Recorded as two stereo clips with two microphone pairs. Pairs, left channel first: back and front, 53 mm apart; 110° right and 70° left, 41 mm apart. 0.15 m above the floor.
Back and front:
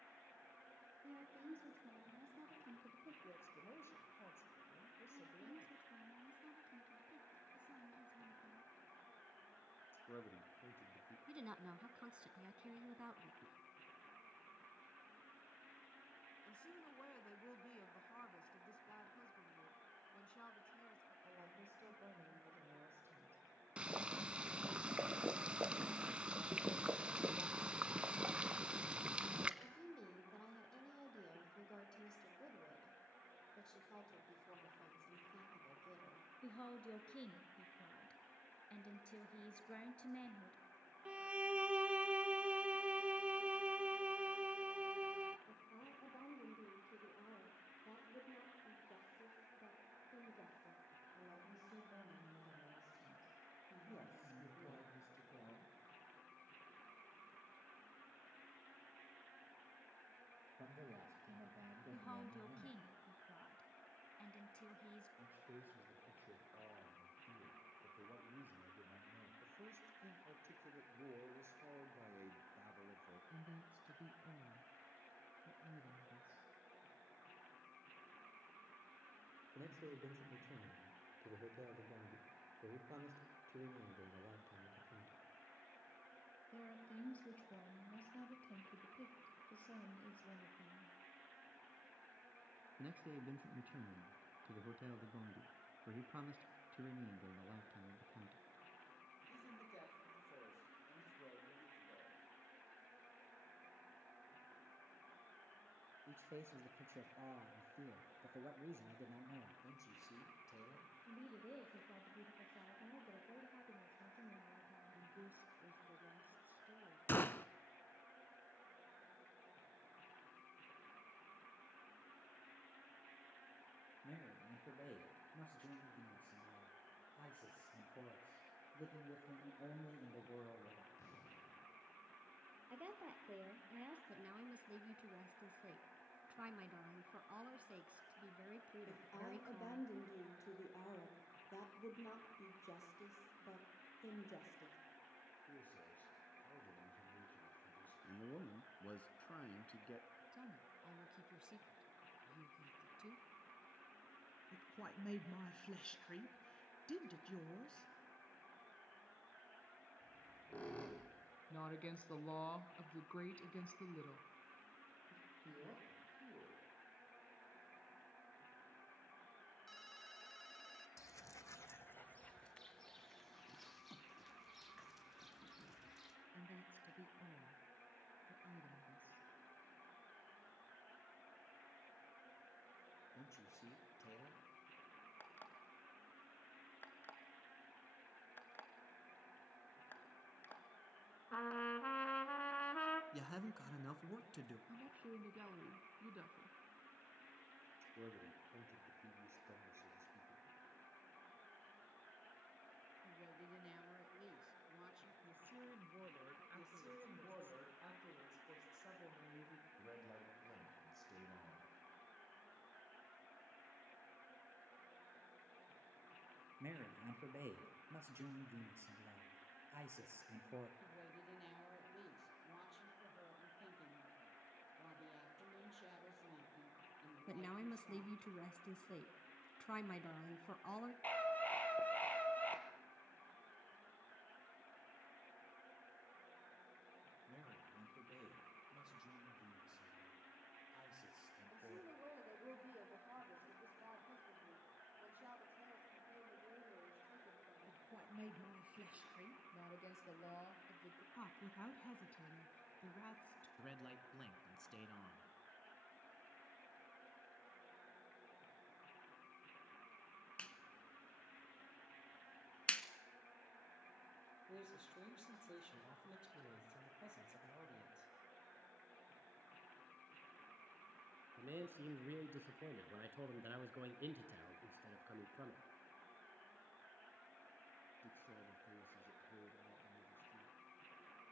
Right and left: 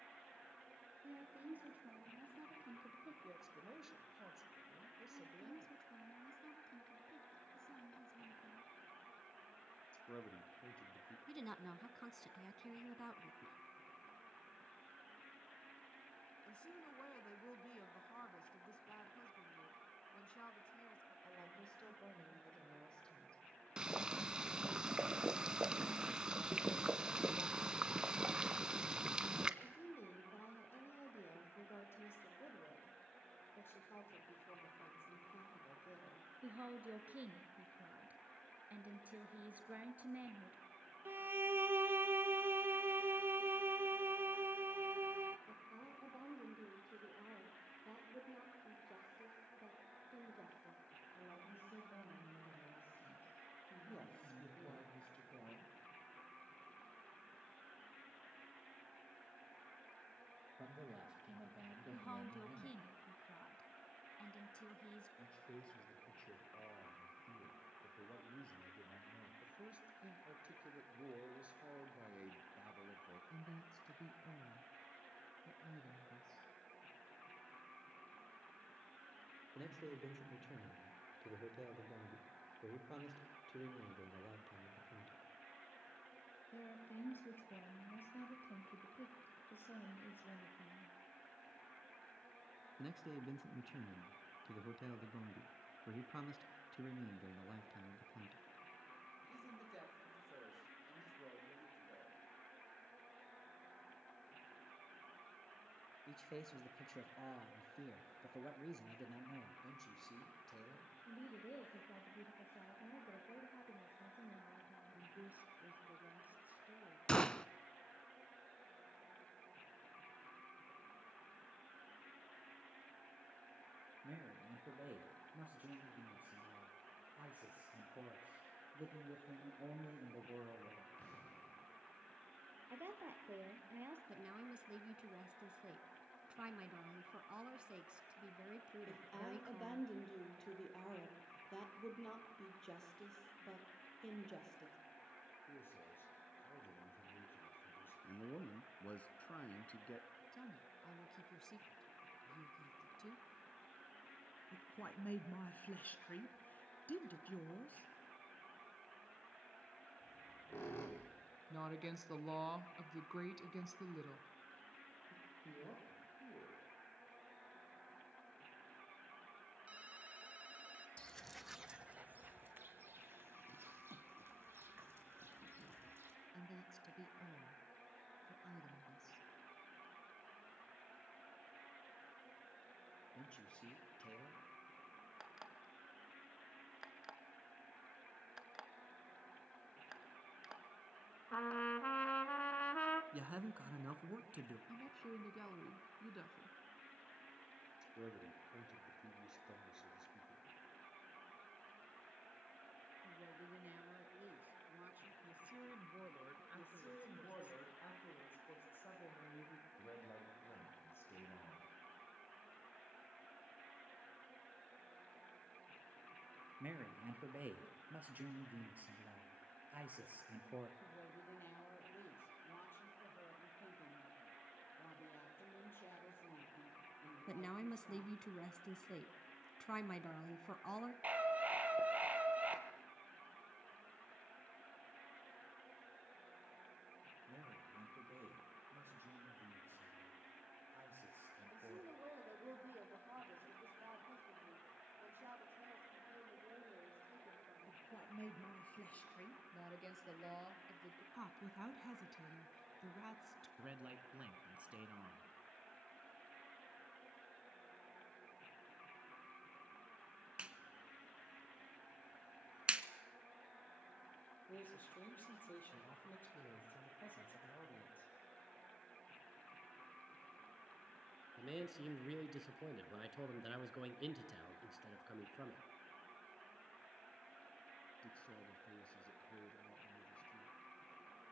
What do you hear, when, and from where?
1.0 s a woman speaking: 55° left, 3.5 m; by 3.1 s 20° left, 4 m
3.2 s a woman speaking: 155° left, 3 m
5.1 s a woman speaking: 45° right, 1.6 m
9.9 s a man speaking: 155° right, 2.5 m
11.3 s a woman speaking: 30° right, 1.1 m
16.4 s a woman speaking: 130° right, 1.1 m
21.2 s a woman speaking: 40° right, 5 m
23.8 s boiling: 35° left, 1.3 m
29.6 s a woman speaking: 100° right, 5.5 m
36.4 s a woman speaking: 115° left, 2.5 m
41.0 s a violin: 65° left, 0.7 m
45.5 s a woman speaking: 170° left, 6 m
51.1 s a woman speaking: 85° right, 7.5 m
53.9 s a woman speaking: 165° right, 5.5 m
60.6 s a man speaking: 10° left, 3.5 m
61.9 s a woman speaking: 130° right, 1.3 m
65.2 s a man speaking: 45° right, 4 m
69.4 s a man speaking: 25° left, 2.5 m
73.3 s a woman speaking: 40° right, 1.5 m
79.5 s a man speaking: 20° right, 4 m
86.5 s a woman speaking: 120° right, 3.5 m
92.8 s a man speaking: 5° right, 1.5 m
99.3 s a man speaking: 160° left, 8.5 m
106.1 s a man speaking: 30° right, 2.5 m
109.6 s a man speaking: 175° left, 5.5 m
111.1 s a woman speaking: 120° right, 3.5 m
114.9 s a woman speaking: 45° left, 2 m
117.1 s a gunshot: 155° right, 0.6 m
124.0 s a man speaking: 120° left, 4 m
131.0 s an explosion: 155° right, 6 m
132.7 s a woman speaking: 60° left, 3 m
134.1 s a woman speaking: 35° left, 1.5 m
138.9 s a woman speaking: 175° left, 4 m
145.5 s a man speaking: 125° right, 4.5 m
148.0 s a man speaking: 130° right, 1.3 m
150.3 s a woman speaking: 45° right, 1.2 m
154.5 s a woman speaking: 110° right, 1.5 m
160.0 s a squeak: 115° right, 5.5 m
161.5 s a woman speaking: 160° left, 1.1 m
165.1 s a man speaking: 80° right, 9 m
169.7 s a ringtone: 95° left, 1.3 m
171.0 s footsteps: 165° right, 0.6 m; by 176.2 s 80° left, 3.5 m
176.3 s a woman speaking: 30° right, 1.6 m
183.1 s a man speaking: 165° right, 3 m
185.2 s an alarm clock: 145° left, 1.2 m
191.3 s a trumpet: 130° right, 1.3 m
193.1 s a man speaking: 95° left, 1.5 m
194.7 s a woman speaking: 30° right, 1.3 m
197.8 s a man speaking: 5° left, 3 m
203.0 s a woman speaking: 70° left, 2 m
205.2 s a woman speaking: 30° left, 1.5 m
206.5 s a woman speaking: 80° right, 8 m
209.8 s a man speaking: 95° right, 7.5 m
216.6 s a man speaking: 35° left, 3 m
220.8 s a woman speaking: 90° right, 4.5 m
227.3 s a woman speaking: 140° right, 1.1 m
231.0 s a scream: 125° left, 3.5 m
237.3 s a man speaking: 75° left, 5.5 m
241.5 s a woman speaking: 55° left, 6 m
247.7 s a woman speaking: 60° right, 2.5 m
249.5 s a woman speaking: 170° left, 3 m
251.1 s a woman speaking: 165° left, 1.7 m
253.6 s a man speaking: 100° left, 1.6 m
260.4 s a clap: 120° left, 1.2 m
264.5 s a man speaking: 70° right, 5 m
271.4 s a man speaking: 5° right, 1.9 m
278.0 s a man speaking: 150° right, 1.9 m